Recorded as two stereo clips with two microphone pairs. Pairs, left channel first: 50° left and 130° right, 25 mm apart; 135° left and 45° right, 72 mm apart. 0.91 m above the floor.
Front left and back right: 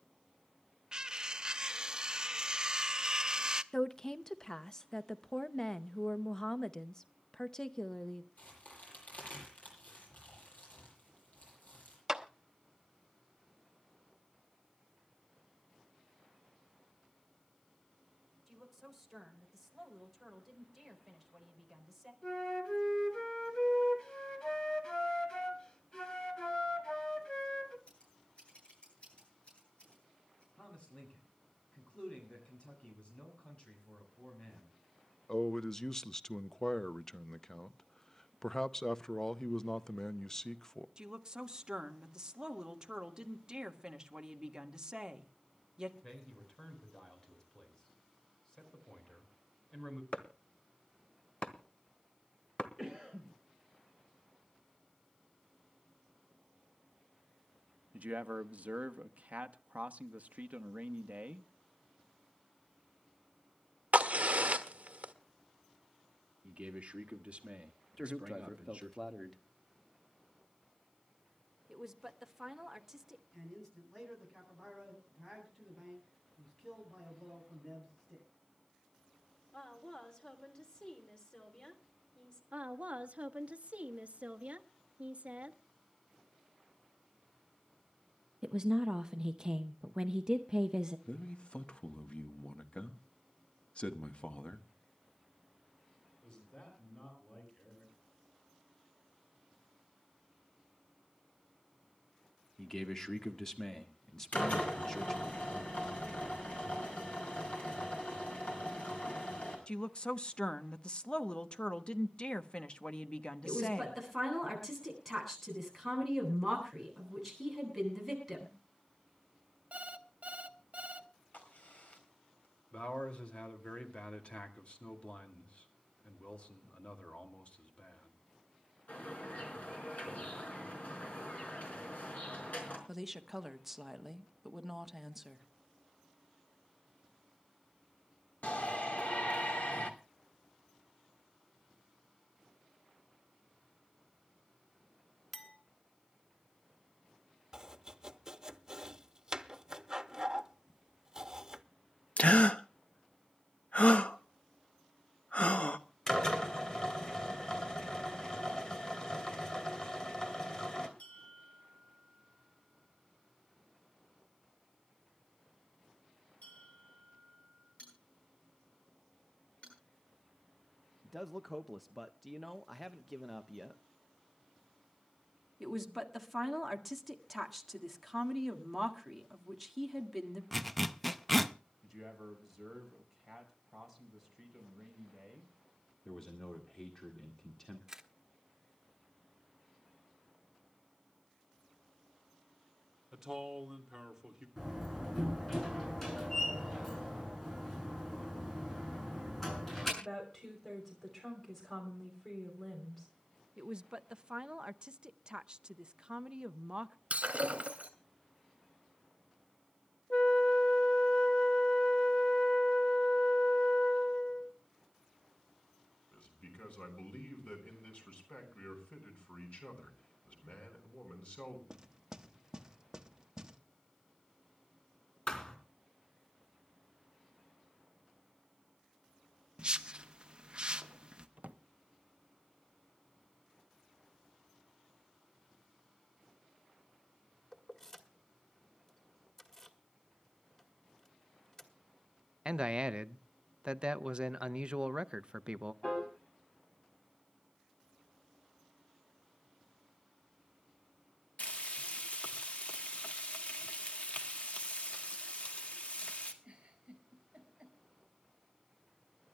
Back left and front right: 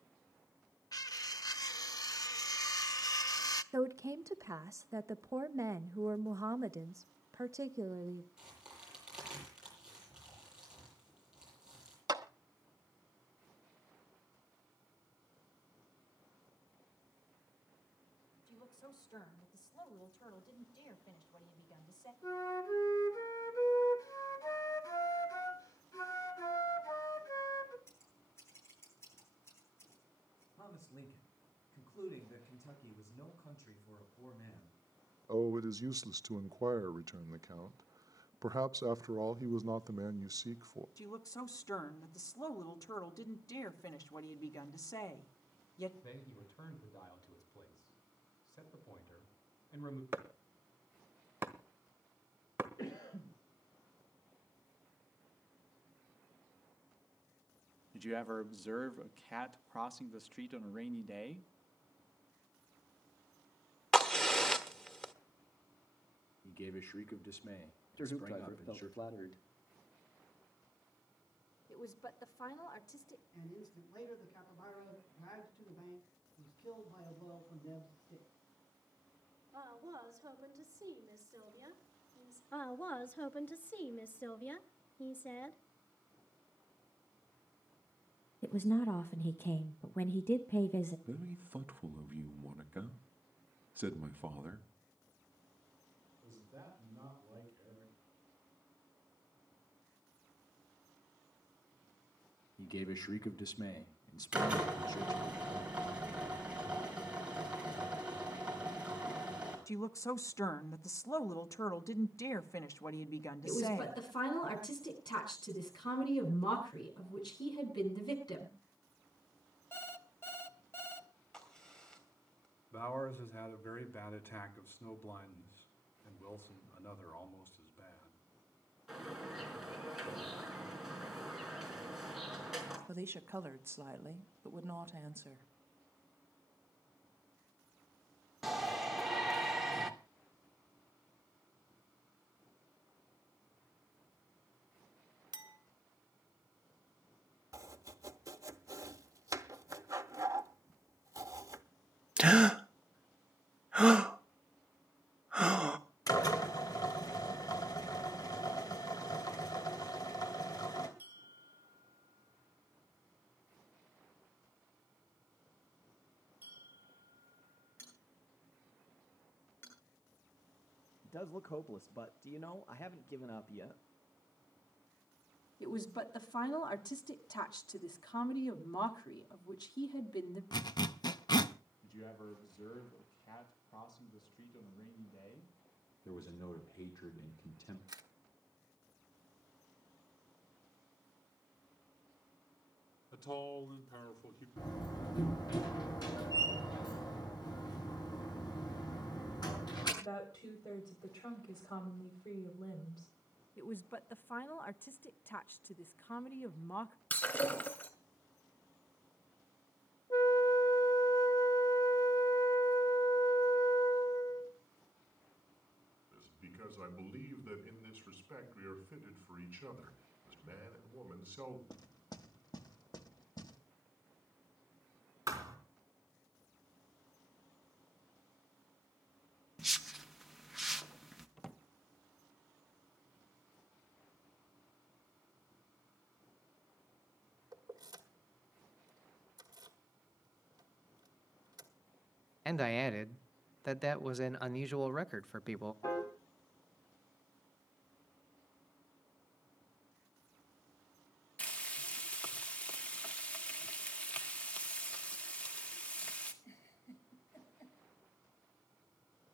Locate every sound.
0.9 s cutlery clinking: 165° left, 0.6 m
3.7 s a woman speaking: 15° right, 0.6 m
8.4 s a crack: 35° left, 9.5 m
12.1 s a clap: 65° right, 0.8 m
18.5 s a woman speaking: 135° left, 4 m
22.2 s a flute: 105° left, 1.8 m
27.9 s scissors: 85° left, 9.5 m
30.6 s a man speaking: 95° left, 7 m
35.3 s a man speaking: 20° right, 0.5 m
41.0 s a woman speaking: 165° left, 1.6 m
46.0 s a man speaking: 110° left, 4.5 m
50.1 s chopping: 15° left, 1.3 m
52.8 s a cough: 130° left, 3.5 m
57.9 s a man speaking: 135° right, 0.8 m
63.9 s a crack: 140° right, 1.3 m
66.4 s a man speaking: 170° right, 1.6 m
68.0 s a man speaking: 130° left, 1.5 m
71.7 s a woman speaking: 150° left, 1.5 m
73.3 s a man speaking: 120° left, 8.5 m
79.5 s a woman speaking: 5° right, 2.5 m
82.5 s a woman speaking: 160° right, 1.2 m
88.4 s a woman speaking: straight behind, 0.7 m
91.1 s a man speaking: 15° left, 1.0 m
96.2 s a man speaking: 5° left, 8.5 m
102.6 s a man speaking: 115° left, 1.7 m
104.3 s a drill: 30° left, 5.5 m
109.7 s a woman speaking: 95° left, 0.9 m
113.4 s a woman speaking: 135° left, 9.5 m
119.7 s an alarm clock: 165° right, 1.0 m
121.3 s a crack: 60° left, 3.5 m
122.7 s a man speaking: 80° left, 2 m
128.9 s a bird: 40° left, 5 m
132.9 s a woman speaking: 65° right, 0.8 m
138.4 s a shout: 40° left, 2.5 m
145.3 s a clink: 40° right, 1.6 m
147.5 s chopping: 75° right, 0.8 m
152.2 s a gasp: 30° left, 0.8 m
156.1 s a drill: 110° left, 3 m
161.0 s a bell: 20° left, 5.5 m
167.8 s a bell: 80° left, 10 m
171.0 s a man speaking: 140° left, 0.6 m
175.6 s a woman speaking: 135° left, 1.7 m
180.5 s a zipper: 135° left, 0.6 m
181.8 s a man speaking: 140° left, 5 m
186.1 s a man speaking: 115° left, 1.9 m
187.9 s a camera shutter: 60° right, 1.0 m
193.1 s a man speaking: 150° left, 2.5 m
194.6 s a door slam: 125° left, 7.5 m
200.0 s a woman speaking: 130° left, 3 m
203.6 s a woman speaking: 170° right, 0.6 m
207.1 s breaking glass: 160° right, 2.5 m
210.1 s a flute: 95° left, 0.9 m
216.1 s a man speaking: 20° left, 4 m
221.7 s knocking: 160° left, 1.1 m
225.3 s a thud: straight ahead, 3.5 m
229.6 s a whoosh: 130° right, 0.9 m
231.4 s a drawer: 140° right, 0.5 m
237.5 s keys jangling: 25° right, 1.9 m
242.4 s a man speaking: 135° right, 0.5 m
245.8 s a piano: 100° left, 6 m
251.4 s frying: 65° left, 1.7 m
256.4 s a giggle: straight behind, 5.5 m